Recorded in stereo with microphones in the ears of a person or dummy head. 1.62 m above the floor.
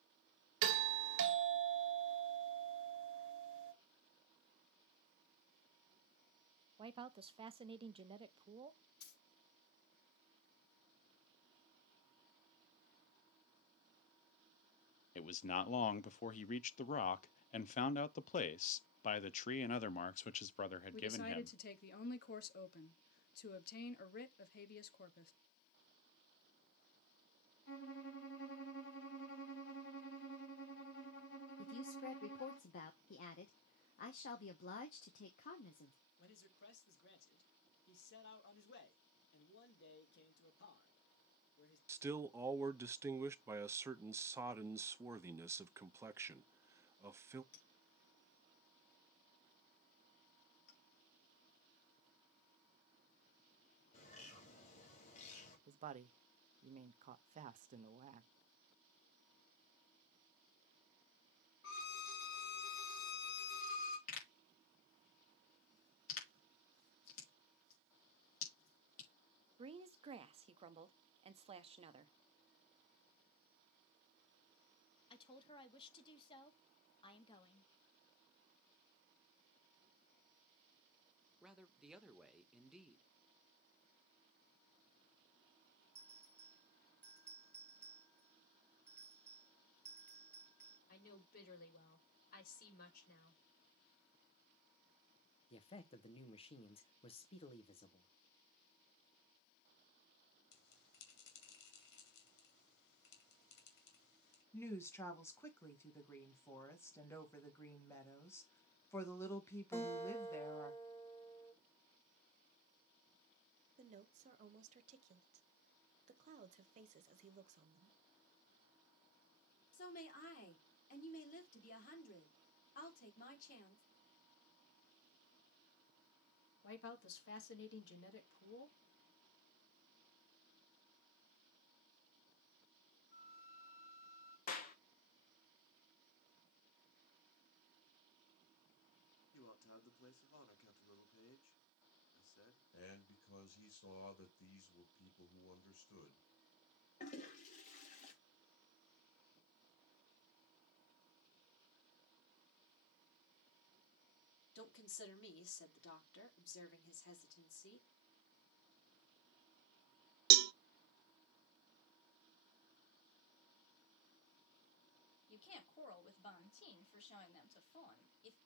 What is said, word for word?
Wipe out this fascinating genetic pool? It was not long before he reached the rock and found out the place by the tree and other marks which his brother had we given him. We decided to take the only course open, to obtain a writ of habeas corpus. If you spread reports about, he added, I shall be obliged to take cognizance. When his request was granted, he set out on his way, and one day came to a pond, where his... Still all were distinguished by a certain sodden swarthiness of complexion, a fil... His body remained caught fast in the wax. Green as grass, he grumbled, and slashed another. I told her I wished to do so. I am going. Rather the other way, indeed. I know bitterly well. I see much now. The effect of the new machines was speedily visible. News travels quickly to the green forest and over the green meadows, for the little people who live there are... The notes are almost articulate. The clouds have faces as he looks on them. So may I, and you may live to be a hundred. I'll take my chance. Wipe out this fascinating genetic pool? You ought to have the place of honor, Captain Littlepage, I said. And because he saw that these were people who understood. Don't consider me, said the doctor, observing his hesitancy. You can't quarrel with Bonteen for showing them to Fawn. If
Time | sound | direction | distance
0.6 | a doorbell | 65° right (ahead or behind) | 1.5 m
6.8 | a woman speaking | 30° right (ahead or behind) | 0.7 m
9.0 | a dropped coin | 60° left (ahead or behind) | 5 m
15.2 | a man speaking | 50° left (ahead or behind) | 0.6 m
20.9 | a woman speaking | 60° left (ahead or behind) | 1.1 m
27.7 | a violin | 75° left (ahead or behind) | 5 m
31.6 | a woman speaking | 50° left (ahead or behind) | 0.9 m
36.2 | a man speaking | 70° left (ahead or behind) | 2.5 m
41.9 | a man speaking | 10° right (ahead or behind) | 0.7 m
47.5 | a clink | 60° left (ahead or behind) | 3.5 m
53.9 | a bird | 50° left (ahead or behind) | 4 m
55.7 | a woman speaking | 45° right (ahead or behind) | 0.7 m
61.6 | a violin | 75° left (ahead or behind) | 2.5 m
64.1 | a pop | 55° left (ahead or behind) | 4 m
69.6 | a woman speaking | 35° right (ahead or behind) | 0.9 m
75.1 | a woman speaking | 35° left (ahead or behind) | 1.8 m
81.4 | a man speaking | 5° left (ahead or behind) | 1.4 m
86.0 | a bell | 5° left (ahead or behind) | 2 m
90.9 | a woman speaking | 60° left (ahead or behind) | 5 m
95.5 | a man speaking | 30° left (ahead or behind) | 1.1 m
100.5 | a bell | 70° left (ahead or behind) | 2.5 m
104.5 | a woman speaking | 20° left (ahead or behind) | 2 m
109.7 | a guitar | 5° left (ahead or behind) | 1.4 m
113.8 | a woman speaking | 40° right (ahead or behind) | 1.3 m
119.7 | a woman speaking | 55° left (ahead or behind) | 4 m
126.6 | a woman speaking | 75° left (ahead or behind) | 2.5 m
133.1 | a flute | 60° left (ahead or behind) | 4 m
134.5 | a clap | 45° left (ahead or behind) | 1.2 m
139.3 | a man speaking | 80° left | 2 m
142.7 | a man speaking | 70° left (ahead or behind) | 2 m
147.0 | a toilet flushing | 50° left (ahead or behind) | 2.5 m
154.6 | a woman speaking | 75° left (ahead or behind) | 3 m
160.3 | a cowbell | 50° right (ahead or behind) | 0.6 m
165.3 | a woman speaking | 45° left (ahead or behind) | 4 m